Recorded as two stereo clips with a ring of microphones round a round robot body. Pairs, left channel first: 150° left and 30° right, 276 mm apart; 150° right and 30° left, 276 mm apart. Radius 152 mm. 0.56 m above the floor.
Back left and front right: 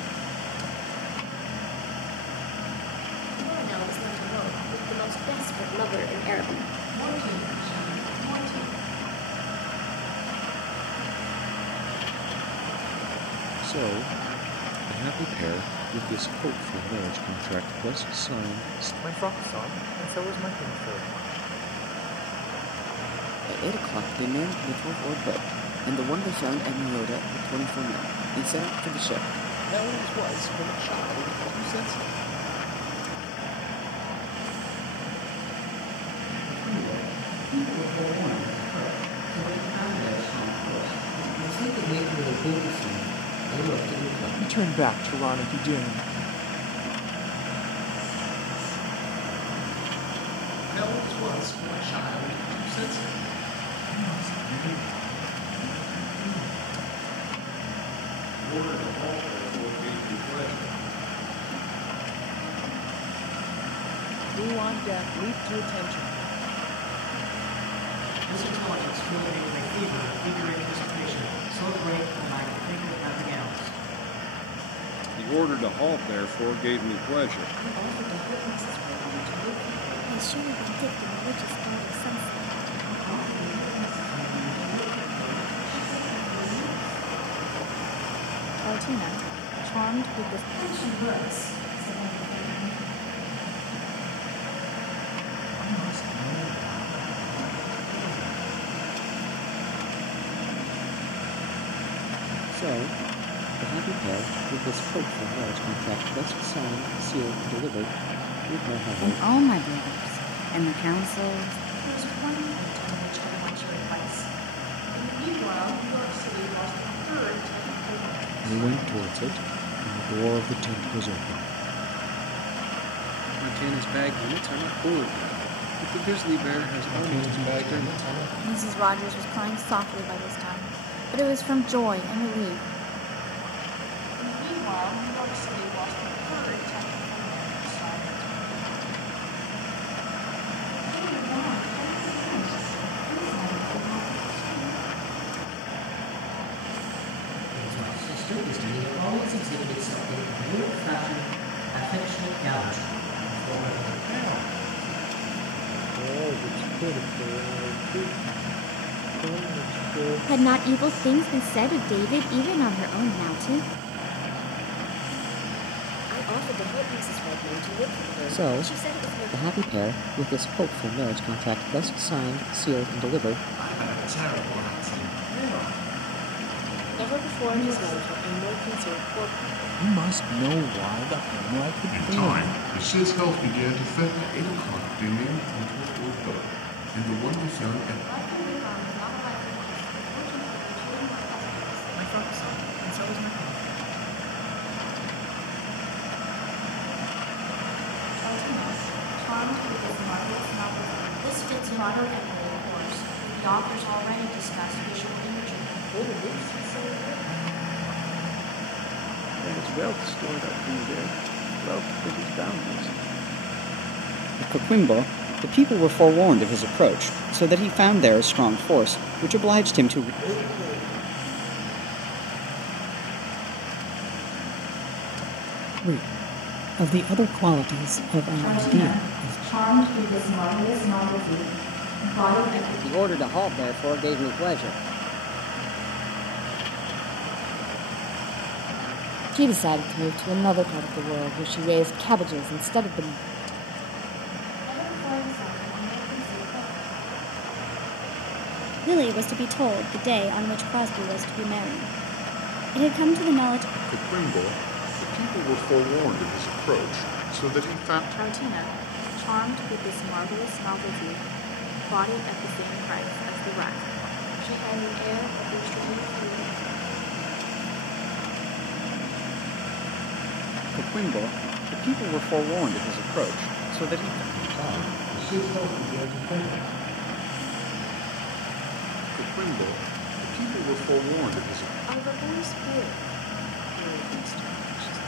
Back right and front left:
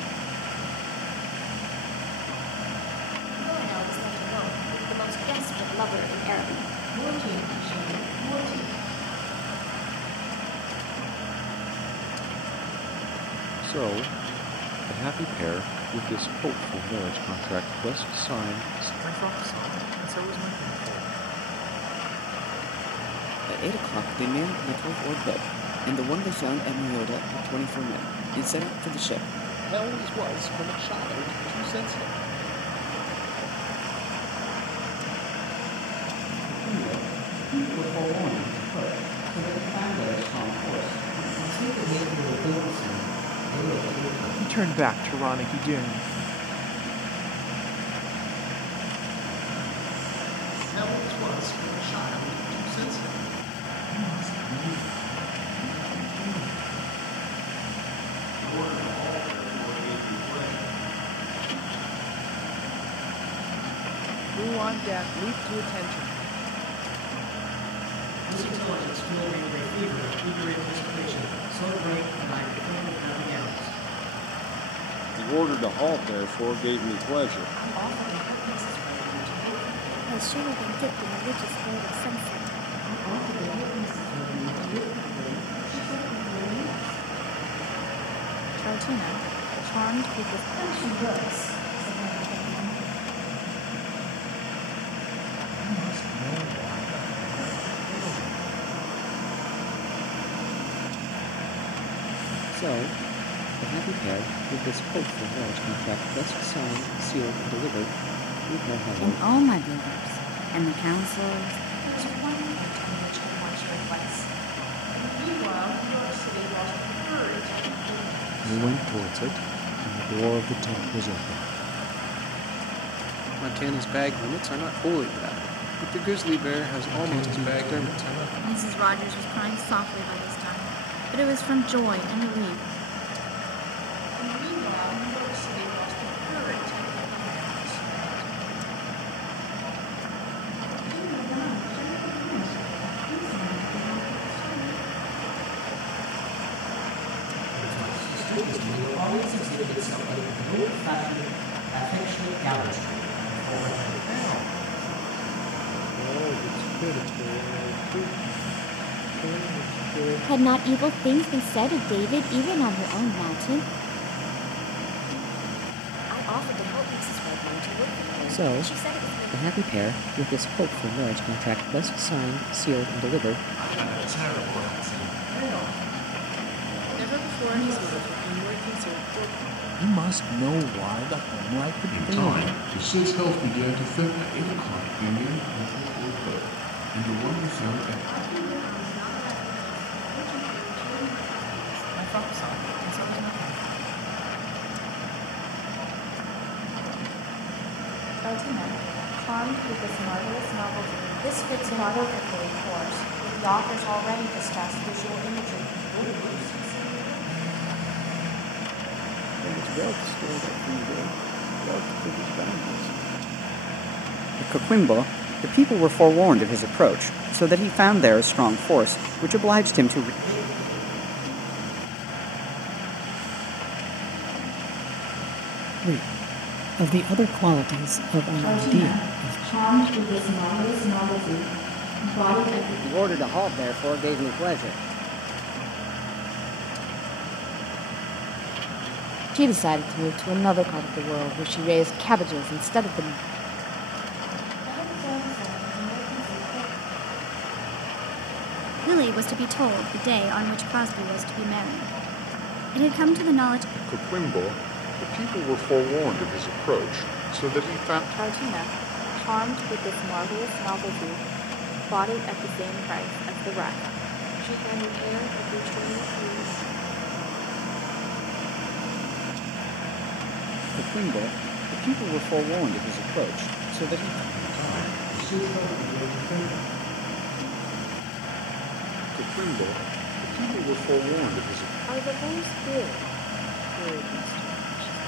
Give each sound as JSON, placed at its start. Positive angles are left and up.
{"t": 3.4, "sound": "a woman speaking", "azimuth_deg": -165, "distance_m": 4.0}
{"t": 6.9, "sound": "a woman speaking", "azimuth_deg": -40, "distance_m": 8.5}
{"t": 13.6, "sound": "a man speaking", "azimuth_deg": -50, "distance_m": 0.8}
{"t": 19.0, "sound": "a man speaking", "azimuth_deg": 65, "distance_m": 2.5}
{"t": 23.5, "sound": "a man speaking", "azimuth_deg": -95, "distance_m": 0.7}
{"t": 29.7, "sound": "a man speaking", "azimuth_deg": 95, "distance_m": 1.1}
{"t": 36.4, "sound": "a man speaking", "azimuth_deg": -75, "distance_m": 5.5}
{"t": 41.4, "sound": "a man speaking", "azimuth_deg": 80, "distance_m": 6.0}
{"t": 44.4, "sound": "a man speaking", "azimuth_deg": 110, "distance_m": 0.7}
{"t": 50.7, "sound": "a man speaking", "azimuth_deg": -175, "distance_m": 7.5}
{"t": 53.9, "sound": "a man speaking", "azimuth_deg": 130, "distance_m": 9.0}
{"t": 58.4, "sound": "a man speaking", "azimuth_deg": -160, "distance_m": 8.5}
{"t": 64.2, "sound": "a woman speaking", "azimuth_deg": 130, "distance_m": 0.7}
{"t": 68.3, "sound": "a man speaking", "azimuth_deg": -15, "distance_m": 7.0}
{"t": 75.2, "sound": "a man speaking", "azimuth_deg": 150, "distance_m": 1.5}
{"t": 77.6, "sound": "a woman speaking", "azimuth_deg": 20, "distance_m": 5.0}
{"t": 80.1, "sound": "a woman speaking", "azimuth_deg": -20, "distance_m": 1.1}
{"t": 82.8, "sound": "a woman speaking", "azimuth_deg": -50, "distance_m": 7.5}
{"t": 88.6, "sound": "a woman speaking", "azimuth_deg": -170, "distance_m": 0.8}
{"t": 90.5, "sound": "a woman speaking", "azimuth_deg": 115, "distance_m": 5.5}
{"t": 95.6, "sound": "a man speaking", "azimuth_deg": 125, "distance_m": 3.5}
{"t": 102.5, "sound": "a man speaking", "azimuth_deg": -90, "distance_m": 1.1}
{"t": 109.0, "sound": "a woman speaking", "azimuth_deg": -175, "distance_m": 1.0}
{"t": 111.8, "sound": "a woman speaking", "azimuth_deg": 5, "distance_m": 5.5}
{"t": 115.0, "sound": "a woman speaking", "azimuth_deg": 5, "distance_m": 3.5}
{"t": 118.4, "sound": "a man speaking", "azimuth_deg": -30, "distance_m": 0.7}
{"t": 123.4, "sound": "a man speaking", "azimuth_deg": -60, "distance_m": 1.3}
{"t": 126.9, "sound": "a man speaking", "azimuth_deg": -95, "distance_m": 4.5}
{"t": 128.4, "sound": "a woman speaking", "azimuth_deg": 40, "distance_m": 1.3}
{"t": 134.2, "sound": "a woman speaking", "azimuth_deg": -25, "distance_m": 5.0}
{"t": 140.9, "sound": "a woman speaking", "azimuth_deg": 160, "distance_m": 5.5}
{"t": 147.6, "sound": "a man speaking", "azimuth_deg": 20, "distance_m": 6.5}
{"t": 154.1, "sound": "a man speaking", "azimuth_deg": -90, "distance_m": 4.5}
{"t": 156.0, "sound": "a man speaking", "azimuth_deg": -95, "distance_m": 1.8}
{"t": 160.3, "sound": "a woman speaking", "azimuth_deg": 155, "distance_m": 0.9}
{"t": 166.1, "sound": "a woman speaking", "azimuth_deg": -155, "distance_m": 2.0}
{"t": 168.3, "sound": "a man speaking", "azimuth_deg": 25, "distance_m": 0.7}
{"t": 173.6, "sound": "a man speaking", "azimuth_deg": 0, "distance_m": 7.5}
{"t": 175.3, "sound": "a man speaking", "azimuth_deg": 90, "distance_m": 9.5}
{"t": 177.0, "sound": "a woman speaking", "azimuth_deg": 80, "distance_m": 2.0}
{"t": 179.8, "sound": "a man speaking", "azimuth_deg": -5, "distance_m": 0.6}
{"t": 181.9, "sound": "a man speaking", "azimuth_deg": 140, "distance_m": 6.0}
{"t": 184.2, "sound": "a man speaking", "azimuth_deg": 100, "distance_m": 6.0}
{"t": 188.1, "sound": "a woman speaking", "azimuth_deg": 165, "distance_m": 7.5}
{"t": 191.9, "sound": "a man speaking", "azimuth_deg": 15, "distance_m": 4.0}
{"t": 198.2, "sound": "a woman speaking", "azimuth_deg": -50, "distance_m": 4.5}
{"t": 201.2, "sound": "a woman speaking", "azimuth_deg": -70, "distance_m": 4.5}
{"t": 205.8, "sound": "a woman speaking", "azimuth_deg": -145, "distance_m": 3.5}
{"t": 207.3, "sound": "a phone buzzing", "azimuth_deg": 55, "distance_m": 5.0}
{"t": 209.4, "sound": "a man speaking", "azimuth_deg": 55, "distance_m": 0.7}
{"t": 214.4, "sound": "a man speaking", "azimuth_deg": -40, "distance_m": 0.6}
{"t": 220.2, "sound": "a blender", "azimuth_deg": 50, "distance_m": 5.0}
{"t": 225.8, "sound": "a man speaking", "azimuth_deg": 5, "distance_m": 0.8}
{"t": 228.4, "sound": "a woman speaking", "azimuth_deg": 145, "distance_m": 9.0}
{"t": 232.8, "sound": "a man speaking", "azimuth_deg": 95, "distance_m": 0.6}
{"t": 239.3, "sound": "a woman speaking", "azimuth_deg": -50, "distance_m": 0.9}
{"t": 244.7, "sound": "a woman speaking", "azimuth_deg": 140, "distance_m": 5.0}
{"t": 248.9, "sound": "a woman speaking", "azimuth_deg": 30, "distance_m": 0.9}
{"t": 253.8, "sound": "a man speaking", "azimuth_deg": 115, "distance_m": 1.9}
{"t": 258.1, "sound": "a woman speaking", "azimuth_deg": 115, "distance_m": 2.0}
{"t": 264.4, "sound": "a woman speaking", "azimuth_deg": 170, "distance_m": 2.5}
{"t": 270.6, "sound": "a man speaking", "azimuth_deg": 50, "distance_m": 1.0}
{"t": 274.3, "sound": "a man speaking", "azimuth_deg": -100, "distance_m": 4.5}
{"t": 279.0, "sound": "a man speaking", "azimuth_deg": -5, "distance_m": 2.5}
{"t": 281.9, "sound": "a woman speaking", "azimuth_deg": 125, "distance_m": 1.9}